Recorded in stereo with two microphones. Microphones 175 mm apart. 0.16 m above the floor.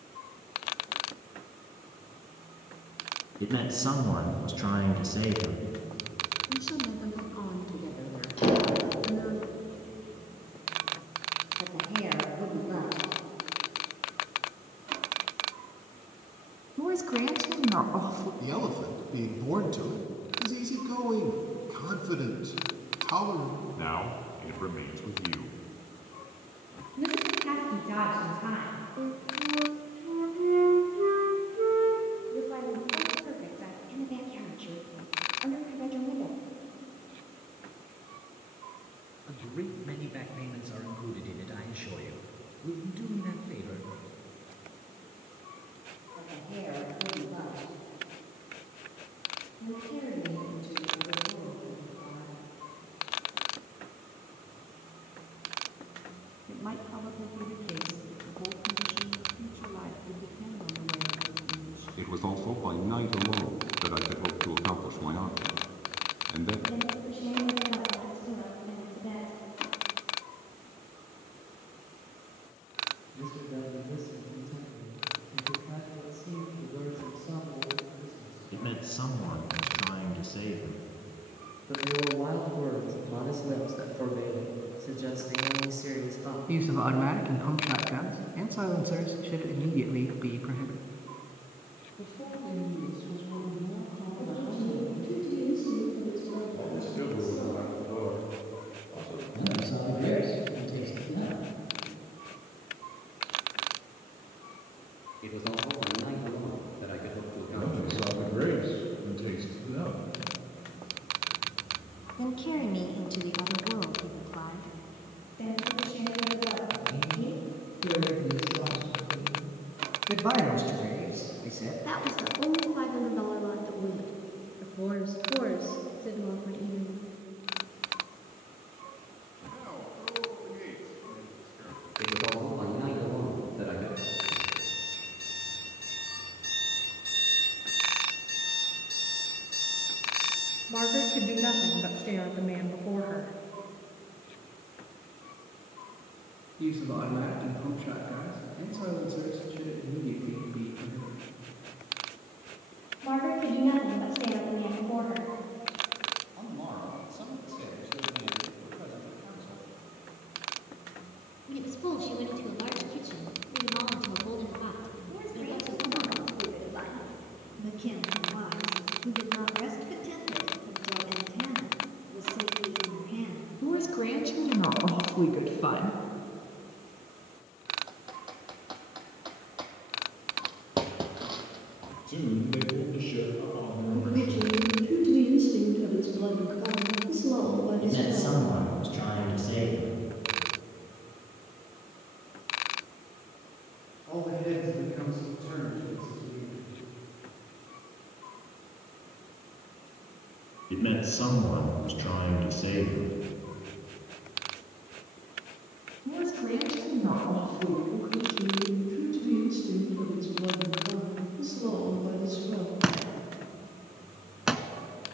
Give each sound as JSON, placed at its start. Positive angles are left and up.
{"t": 3.4, "sound": "a man speaking", "side_deg": -25, "distance_m": 1.5}
{"t": 6.5, "sound": "a woman speaking", "side_deg": 20, "distance_m": 1.8}
{"t": 8.4, "sound": "a door slam", "side_deg": 40, "distance_m": 5.0}
{"t": 11.6, "sound": "a woman speaking", "side_deg": -60, "distance_m": 4.0}
{"t": 16.8, "sound": "a woman speaking", "side_deg": -20, "distance_m": 1.1}
{"t": 18.4, "sound": "a man speaking", "side_deg": -25, "distance_m": 1.5}
{"t": 23.8, "sound": "a man speaking", "side_deg": 20, "distance_m": 1.1}
{"t": 27.0, "sound": "a woman speaking", "side_deg": -65, "distance_m": 2.5}
{"t": 29.0, "sound": "a flute", "side_deg": -45, "distance_m": 1.1}
{"t": 32.3, "sound": "a woman speaking", "side_deg": -15, "distance_m": 3.5}
{"t": 33.9, "sound": "a woman speaking", "side_deg": -5, "distance_m": 3.5}
{"t": 39.3, "sound": "a man speaking", "side_deg": -10, "distance_m": 1.9}
{"t": 46.1, "sound": "a woman speaking", "side_deg": -60, "distance_m": 5.0}
{"t": 49.6, "sound": "a woman speaking", "side_deg": 70, "distance_m": 4.5}
{"t": 56.5, "sound": "a woman speaking", "side_deg": -15, "distance_m": 1.2}
{"t": 62.0, "sound": "a man speaking", "side_deg": -25, "distance_m": 1.1}
{"t": 66.7, "sound": "a woman speaking", "side_deg": 35, "distance_m": 2.0}
{"t": 73.1, "sound": "a man speaking", "side_deg": -20, "distance_m": 3.5}
{"t": 78.5, "sound": "a man speaking", "side_deg": 35, "distance_m": 1.5}
{"t": 81.7, "sound": "a man speaking", "side_deg": -20, "distance_m": 2.5}
{"t": 86.5, "sound": "a man speaking", "side_deg": -10, "distance_m": 1.2}
{"t": 92.0, "sound": "a woman speaking", "side_deg": 25, "distance_m": 4.5}
{"t": 94.2, "sound": "a woman speaking", "side_deg": 55, "distance_m": 4.0}
{"t": 96.5, "sound": "a man speaking", "side_deg": 20, "distance_m": 3.0}
{"t": 99.3, "sound": "a man speaking", "side_deg": 80, "distance_m": 4.5}
{"t": 105.2, "sound": "a man speaking", "side_deg": 55, "distance_m": 2.5}
{"t": 107.5, "sound": "a man speaking", "side_deg": -30, "distance_m": 3.5}
{"t": 112.2, "sound": "a woman speaking", "side_deg": 30, "distance_m": 1.2}
{"t": 115.4, "sound": "a woman speaking", "side_deg": 70, "distance_m": 4.5}
{"t": 116.7, "sound": "a woman speaking", "side_deg": 75, "distance_m": 5.5}
{"t": 120.1, "sound": "a man speaking", "side_deg": -15, "distance_m": 1.7}
{"t": 121.8, "sound": "a woman speaking", "side_deg": 15, "distance_m": 2.0}
{"t": 124.6, "sound": "a woman speaking", "side_deg": 10, "distance_m": 2.5}
{"t": 129.5, "sound": "a man speaking", "side_deg": -20, "distance_m": 2.5}
{"t": 132.0, "sound": "a man speaking", "side_deg": -60, "distance_m": 3.5}
{"t": 134.0, "sound": "an alarm clock", "side_deg": -75, "distance_m": 3.5}
{"t": 140.7, "sound": "a woman speaking", "side_deg": 10, "distance_m": 2.0}
{"t": 146.6, "sound": "a man speaking", "side_deg": -30, "distance_m": 3.0}
{"t": 153.0, "sound": "a woman speaking", "side_deg": 20, "distance_m": 4.5}
{"t": 156.4, "sound": "a man speaking", "side_deg": -45, "distance_m": 4.5}
{"t": 161.5, "sound": "a woman speaking", "side_deg": 45, "distance_m": 1.8}
{"t": 165.1, "sound": "a woman speaking", "side_deg": -70, "distance_m": 4.0}
{"t": 167.6, "sound": "a woman speaking", "side_deg": -45, "distance_m": 2.0}
{"t": 173.6, "sound": "a woman speaking", "side_deg": 40, "distance_m": 1.5}
{"t": 177.9, "sound": "typing on a keyboard", "side_deg": -30, "distance_m": 1.0}
{"t": 182.1, "sound": "a man speaking", "side_deg": 65, "distance_m": 4.5}
{"t": 183.9, "sound": "a woman speaking", "side_deg": -40, "distance_m": 3.5}
{"t": 187.8, "sound": "a man speaking", "side_deg": 40, "distance_m": 6.0}
{"t": 194.1, "sound": "a man speaking", "side_deg": 5, "distance_m": 6.0}
{"t": 200.7, "sound": "a man speaking", "side_deg": 45, "distance_m": 2.5}
{"t": 206.1, "sound": "a woman speaking", "side_deg": -50, "distance_m": 5.5}
{"t": 207.9, "sound": "a woman speaking", "side_deg": -50, "distance_m": 5.5}
{"t": 212.8, "sound": "a thud", "side_deg": -5, "distance_m": 0.7}